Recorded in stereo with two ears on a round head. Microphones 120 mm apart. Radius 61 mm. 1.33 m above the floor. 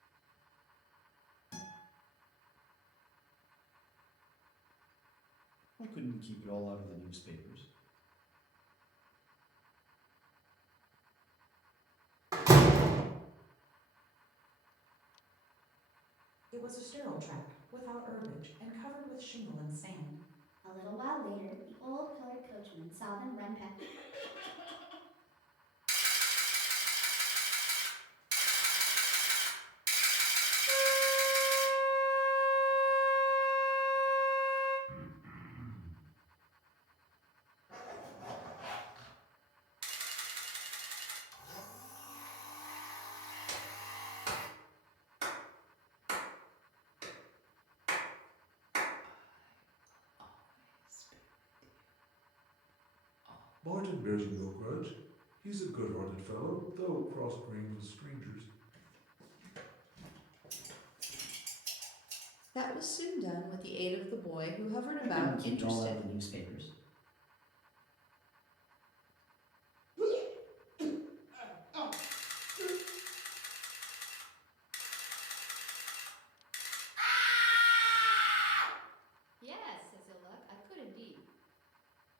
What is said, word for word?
Why couldn't we keep it all out of the newspapers? It was a sterile track, without herbage, and covered with shingle and sand. A little while later, the old colored coachman saw them run past. Martin bears no grudge. He's a good-hearted fellow, though cross-grained with strangers. That was soon done with the aid of the boy, who hovered about, interested. All out of the newspapers. Yes, said Zilda, I could indeed.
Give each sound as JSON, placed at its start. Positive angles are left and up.
{"t": 1.5, "sound": "a guitar", "side_deg": 45, "distance_m": 1.3}
{"t": 5.8, "sound": "a man speaking", "side_deg": 45, "distance_m": 0.6}
{"t": 12.3, "sound": "a door slam", "side_deg": -25, "distance_m": 0.6}
{"t": 16.5, "sound": "a woman speaking", "side_deg": -30, "distance_m": 1.5}
{"t": 20.6, "sound": "a woman speaking", "side_deg": -45, "distance_m": 1.5}
{"t": 23.8, "sound": "laughter", "side_deg": 45, "distance_m": 0.6}
{"t": 25.9, "sound": "a camera shutter", "side_deg": -30, "distance_m": 1.8}
{"t": 30.7, "sound": "a flute", "side_deg": 30, "distance_m": 1.5}
{"t": 34.9, "sound": "throat clearing", "side_deg": -15, "distance_m": 0.6}
{"t": 37.7, "sound": "a zipper", "side_deg": 5, "distance_m": 1.5}
{"t": 39.8, "sound": "a camera shutter", "side_deg": -40, "distance_m": 0.8}
{"t": 41.3, "sound": "a blender", "side_deg": 25, "distance_m": 0.6}
{"t": 43.5, "sound": "a clap", "side_deg": -50, "distance_m": 1.8}
{"t": 49.0, "sound": "whispering", "side_deg": -40, "distance_m": 1.3}
{"t": 53.6, "sound": "a man speaking", "side_deg": -90, "distance_m": 0.9}
{"t": 58.7, "sound": "footsteps", "side_deg": -50, "distance_m": 1.9}
{"t": 60.5, "sound": "scissors", "side_deg": -50, "distance_m": 1.6}
{"t": 62.5, "sound": "a woman speaking", "side_deg": 35, "distance_m": 0.6}
{"t": 65.0, "sound": "a man speaking", "side_deg": 60, "distance_m": 1.1}
{"t": 70.0, "sound": "a shout", "side_deg": -45, "distance_m": 1.8}
{"t": 71.9, "sound": "a camera shutter", "side_deg": 70, "distance_m": 0.6}
{"t": 77.0, "sound": "a scream", "side_deg": -35, "distance_m": 2.0}
{"t": 79.4, "sound": "a woman speaking", "side_deg": -35, "distance_m": 0.6}